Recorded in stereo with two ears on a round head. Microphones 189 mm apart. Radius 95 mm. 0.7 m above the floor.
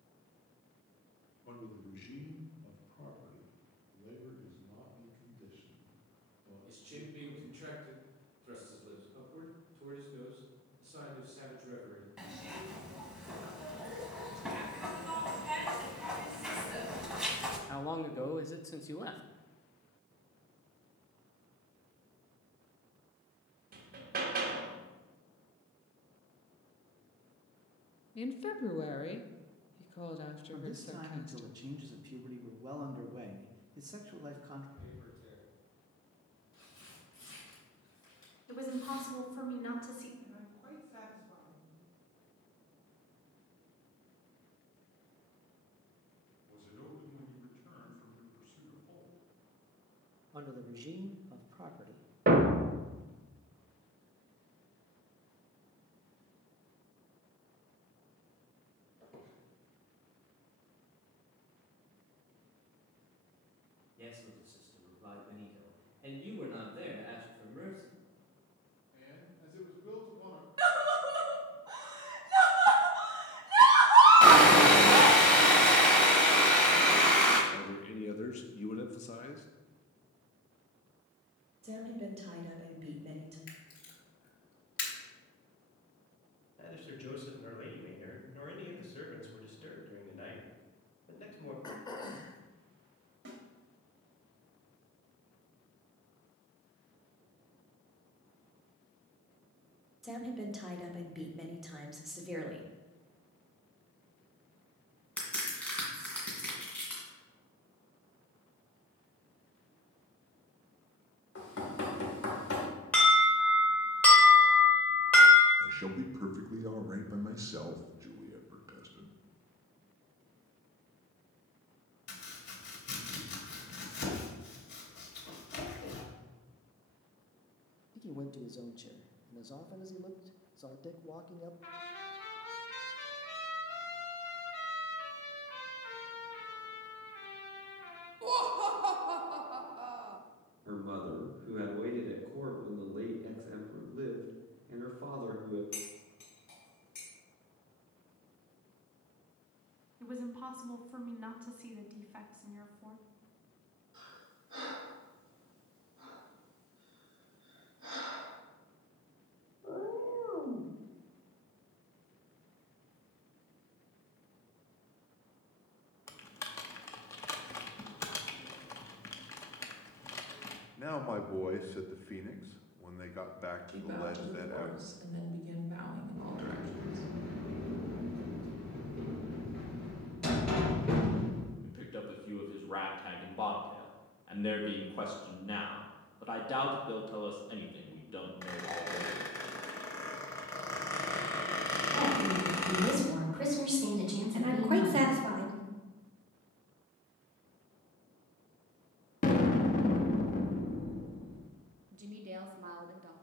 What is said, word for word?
Under the regime of property, labor is not a condition. Well, is Jim being contracted? Thrusts his lips upward toward his nose, a sign of savage reverie. How long ago is it since you left? In February, he called after her this time until the changes of puberty were well underway, his sexual life contributed. It was impossible for me not to see. And I'm quite satisfied. Was it open when you returned from your pursuit of Holt? Under the regime of property. Yes, little sister, replied Benito, and you were not there to ask for mercy. And as it was built upon a... No! No! No! Are there any others you would emphasize? Sam had been tied up and beat many times. Neither Sir Joseph nor Lady Maynard, nor any of the servants were disturbed during the night. But next morning... Sam had been tied up and beat many times severely. I shall be perfectly all right by myself, Juliet protested. He went to his own chair. And as often as he looked, saw Dick walking up. Her mother, who had waited at court when the late ex-emperor lived, and her father, who had... It was impossible for me not to see the defects in your form. Now, my boy, said the Phoenix, when they got back to he the ledge that afternoon. And then began bowing in all directions. We picked up a few of his ragtag and bobtail, and they're being questioned now, but I doubt they'll tell us anything we don't know already. In this war, prisoners stand a chance, and I'm quite satisfied. Jimmy Dale smiled and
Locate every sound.
1.4 s a man speaking: 50° left (ahead or behind), 1.4 m; by 7.7 s centre (ahead or behind), 4 m
6.7 s a man speaking: 30° right (ahead or behind), 1.8 m
12.2 s a zipper: 5° right (ahead or behind), 1.0 m
17.7 s a man speaking: 15° left (ahead or behind), 0.6 m
23.7 s hammering: 45° right (ahead or behind), 0.9 m
28.1 s a woman speaking: 30° left (ahead or behind), 0.6 m
30.5 s a man speaking: 20° right (ahead or behind), 0.7 m
34.8 s tearing paper: 20° left (ahead or behind), 3 m
38.5 s a woman speaking: 70° left (ahead or behind), 1.9 m
40.2 s a woman speaking: 10° left (ahead or behind), 3.5 m
46.5 s a man speaking: 40° left (ahead or behind), 3.5 m
50.3 s a man speaking: 20° right (ahead or behind), 0.5 m
52.3 s a thud: 40° right (ahead or behind), 0.8 m
59.0 s a squeak: centre (ahead or behind), 3 m
64.0 s a man speaking: 10° right (ahead or behind), 1.5 m
68.9 s a man speaking: 50° left (ahead or behind), 1.6 m
70.6 s a scream: 20° right (ahead or behind), 0.6 m
74.2 s sawing: 5° left (ahead or behind), 1.5 m
77.5 s a man speaking: 35° left (ahead or behind), 0.6 m
81.6 s a woman speaking: 30° right (ahead or behind), 1.2 m
83.5 s a camera shutter: 60° left (ahead or behind), 2 m
86.6 s a man speaking: 35° left (ahead or behind), 2.5 m
91.6 s throat clearing: 20° left (ahead or behind), 1.1 m
93.2 s a snare drum: 55° right (ahead or behind), 1.4 m
100.0 s a woman speaking: centre (ahead or behind), 1.1 m
105.2 s a crack: 5° left (ahead or behind), 2 m
111.3 s knocking: 55° left (ahead or behind), 1.9 m
112.9 s an alarm: 5° left (ahead or behind), 2.0 m
115.6 s a man speaking: 15° right (ahead or behind), 0.8 m
122.1 s chopping: 55° left (ahead or behind), 1.7 m
128.0 s a man speaking: 20° left (ahead or behind), 0.5 m
131.6 s a trumpet: 35° left (ahead or behind), 2 m
138.2 s laughter: 25° right (ahead or behind), 0.7 m
140.7 s a man speaking: 40° right (ahead or behind), 1.6 m
145.7 s cutlery clinking: 80° left, 2.5 m
150.0 s a woman speaking: 5° right (ahead or behind), 1.1 m
153.9 s breathing: 20° right (ahead or behind), 3.5 m
159.6 s a cat meowing: 30° left (ahead or behind), 1.3 m
166.1 s typing on a keyboard: 15° left (ahead or behind), 0.6 m
170.8 s a man speaking: 10° left (ahead or behind), 0.7 m
173.7 s a woman speaking: 50° right (ahead or behind), 1.6 m
176.2 s a sliding door: 5° left (ahead or behind), 2.5 m
181.6 s a man speaking: 20° left (ahead or behind), 0.9 m
188.4 s a squeak: 15° left (ahead or behind), 0.9 m
191.9 s a woman speaking: centre (ahead or behind), 3 m
194.3 s a woman speaking: 25° right (ahead or behind), 1.2 m
199.2 s an explosion: 40° left (ahead or behind), 0.9 m
201.9 s a woman speaking: 40° right (ahead or behind), 0.7 m